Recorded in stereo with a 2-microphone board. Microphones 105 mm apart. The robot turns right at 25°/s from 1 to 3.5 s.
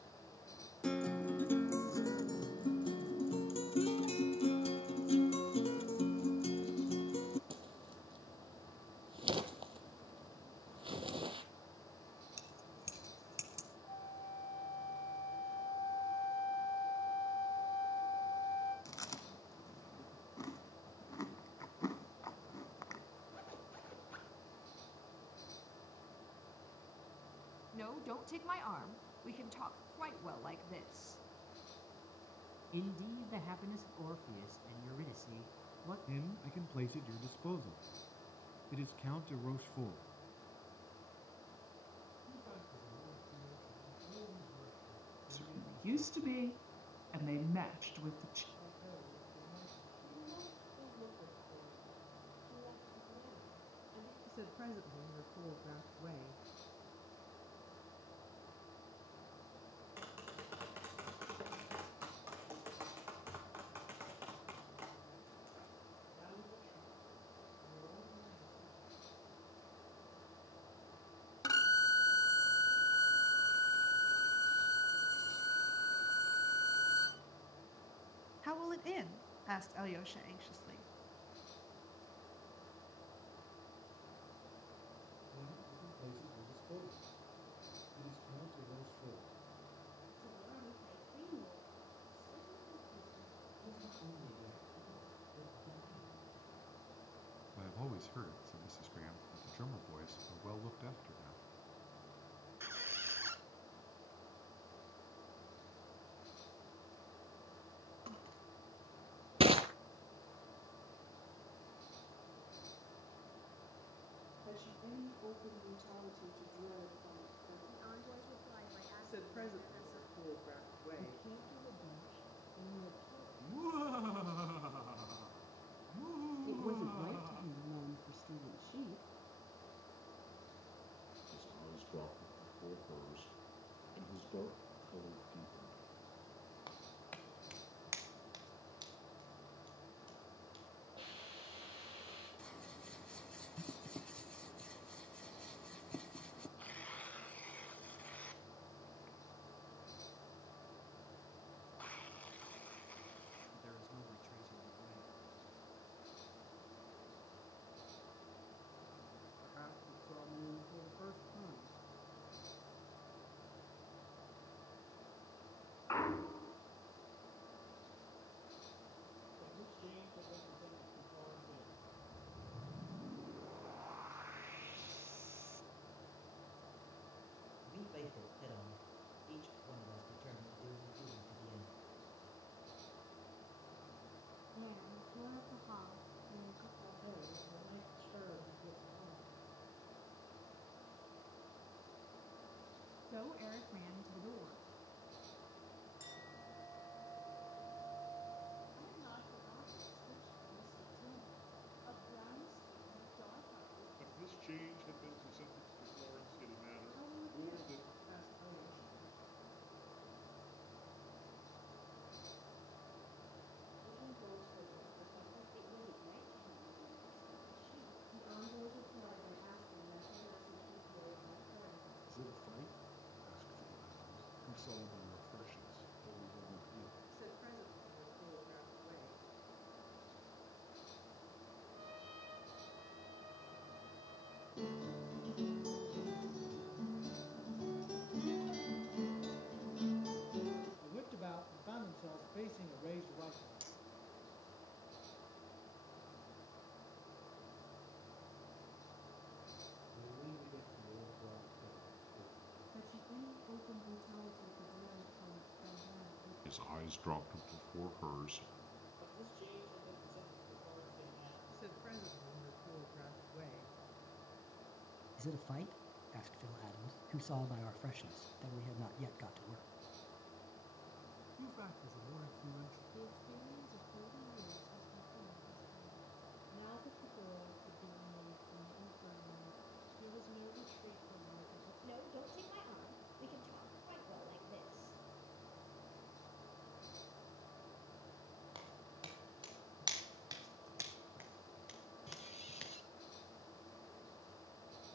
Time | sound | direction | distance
0.8 | a guitar | 10° left | 0.5 m
7.5 | a whoosh | 50° right (ahead or behind) | 1.0 m
12.4 | keys jangling | 25° right (ahead or behind) | 1.2 m
13.9 | a flute | 65° left (ahead or behind) | 2.5 m
18.9 | chewing | 30° left (ahead or behind) | 1.0 m
23.3 | a zipper | 15° left (ahead or behind) | 3.5 m
27.7 | a woman speaking | 5° left (ahead or behind) | 1.5 m
32.7 | a man speaking | 25° right (ahead or behind) | 1.5 m
36.1 | a man speaking | 15° left (ahead or behind) | 1.0 m
42.3 | a man speaking | 10° right (ahead or behind) | 9.5 m
45.3 | a woman speaking | 25° right (ahead or behind) | 1.8 m
48.5 | a man speaking | 15° right (ahead or behind) | 8.5 m
50.0 | a woman speaking | 65° right (ahead or behind) | 6.5 m
54.3 | a woman speaking | 25° right (ahead or behind) | 1.3 m
60.0 | tapping | 20° right (ahead or behind) | 2.5 m
66.2 | a woman speaking | 10° left (ahead or behind) | 8 m
71.4 | a violin | 35° left (ahead or behind) | 0.6 m
78.4 | a woman speaking | centre (ahead or behind) | 1.0 m
85.3 | a man speaking | 45° right (ahead or behind) | 6 m
90.2 | a woman speaking | 5° right (ahead or behind) | 4 m
93.6 | a man speaking | 55° right (ahead or behind) | 6.5 m
97.5 | a man speaking | 5° right (ahead or behind) | 1.3 m
102.6 | a squeak | 20° right (ahead or behind) | 0.5 m
108.1 | crushing | 60° right (ahead or behind) | 1.4 m
114.5 | a woman speaking | 35° right (ahead or behind) | 6 m
117.7 | a woman speaking | 30° right (ahead or behind) | 2 m
119.0 | a woman speaking | 20° left (ahead or behind) | 3.5 m
121.0 | a woman speaking | 65° left (ahead or behind) | 2.5 m
123.4 | laughter | 25° right (ahead or behind) | 2.0 m
126.5 | a woman speaking | 35° right (ahead or behind) | 1.4 m
131.3 | a man speaking | 60° left (ahead or behind) | 3 m
136.7 | footsteps | 45° left (ahead or behind) | 0.9 m
141.0 | a hiss | 50° right (ahead or behind) | 6.5 m
142.4 | scissors | 10° left (ahead or behind) | 0.6 m
146.6 | tearing paper | 15° left (ahead or behind) | 1.4 m
153.5 | a man speaking | centre (ahead or behind) | 1.8 m
159.4 | a man speaking | 30° left (ahead or behind) | 2.5 m
165.9 | a clunk | 30° left (ahead or behind) | 0.7 m
169.4 | a man speaking | 45° right (ahead or behind) | 4.5 m
171.7 | a whoosh | 20° right (ahead or behind) | 0.7 m
177.6 | a man speaking | 5° right (ahead or behind) | 5.5 m
184.6 | a woman speaking | 40° right (ahead or behind) | 1.3 m
186.8 | a man speaking | 45° right (ahead or behind) | 4 m
193.1 | a woman speaking | 25° right (ahead or behind) | 1.4 m
196.0 | a clink | 25° right (ahead or behind) | 6.5 m
198.8 | a woman speaking | 30° left (ahead or behind) | 5 m
204.0 | a man speaking | 5° right (ahead or behind) | 3 m
206.9 | a woman speaking | 35° right (ahead or behind) | 4 m
213.8 | a woman speaking | 80° right | 8 m
215.5 | a woman speaking | 65° right (ahead or behind) | 4 m
218.1 | a woman speaking | 40° right (ahead or behind) | 3 m
222.1 | a man speaking | 5° left (ahead or behind) | 2 m
227.1 | a woman speaking | 30° right (ahead or behind) | 3.5 m
231.7 | a trumpet | 50° right (ahead or behind) | 4 m
234.6 | a guitar | 10° right (ahead or behind) | 6 m
240.8 | a man speaking | 10° left (ahead or behind) | 4 m
243.6 | a clink | 50° right (ahead or behind) | 2.5 m
249.9 | a man speaking | 60° right (ahead or behind) | 5 m
252.7 | a woman speaking | 30° right (ahead or behind) | 2.5 m
256.4 | a man speaking | 10° right (ahead or behind) | 1.2 m
259.0 | a man speaking | 60° right (ahead or behind) | 8.5 m
261.5 | a woman speaking | centre (ahead or behind) | 2.5 m
265.2 | a man speaking | 5° left (ahead or behind) | 1.3 m
271.4 | a man speaking | 30° right (ahead or behind) | 1.3 m
272.9 | a woman speaking | 55° left (ahead or behind) | 2.5 m
276.5 | a woman speaking | 60° left (ahead or behind) | 2.5 m
281.8 | a woman speaking | 70° right (ahead or behind) | 3.5 m
288.6 | footsteps | 55° right (ahead or behind) | 4 m
292.1 | a squeak | 80° left | 1.0 m